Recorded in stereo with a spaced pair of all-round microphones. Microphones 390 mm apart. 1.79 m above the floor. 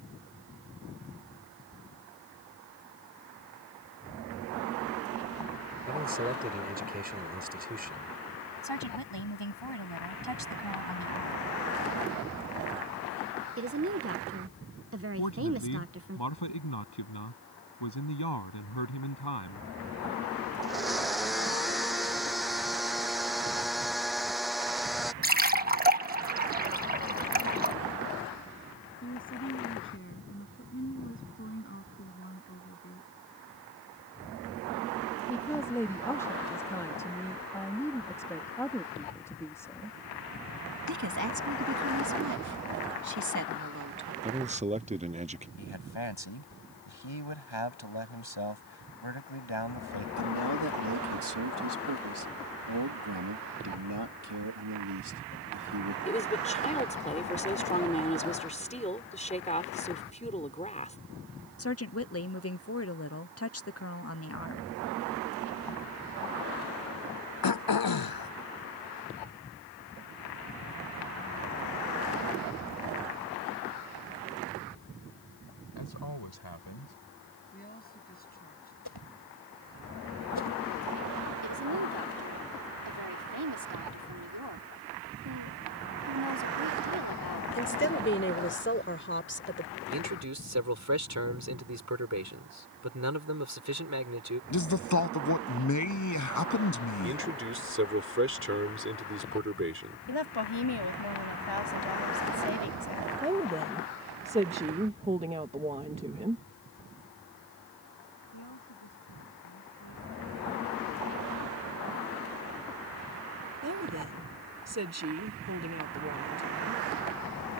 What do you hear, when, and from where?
5.9 s a man speaking: 20° right (ahead or behind)
8.6 s a woman speaking: 80° left
13.6 s a woman speaking: 35° right (ahead or behind)
15.2 s a man speaking: 75° left (ahead or behind)
20.6 s a blender: centre (ahead or behind)
25.2 s a splash: 20° right (ahead or behind)
29.0 s a woman speaking: 30° left (ahead or behind)
35.3 s a woman speaking: 5° left (ahead or behind)
40.9 s a woman speaking: 45° right (ahead or behind)
44.2 s a man speaking: 15° right (ahead or behind)
45.6 s a man speaking: 85° left
50.2 s a man speaking: 85° right
56.0 s a woman speaking: 15° left (ahead or behind)
61.6 s a woman speaking: 35° left (ahead or behind)
67.4 s throat clearing: 60° left (ahead or behind)
75.8 s a man speaking: 70° left (ahead or behind)
77.5 s a woman speaking: 20° left (ahead or behind)
78.8 s a whoosh: 65° left (ahead or behind)
81.4 s a woman speaking: 70° right (ahead or behind)
87.5 s a woman speaking: 30° left (ahead or behind)
89.9 s a man speaking: 45° right (ahead or behind)
94.5 s a man speaking: 45° left (ahead or behind)
97.0 s a man speaking: 30° right (ahead or behind)
100.1 s a woman speaking: 75° left (ahead or behind)
103.2 s a woman speaking: 15° right (ahead or behind)
108.3 s a woman speaking: 70° left (ahead or behind)
113.6 s a woman speaking: 40° right (ahead or behind)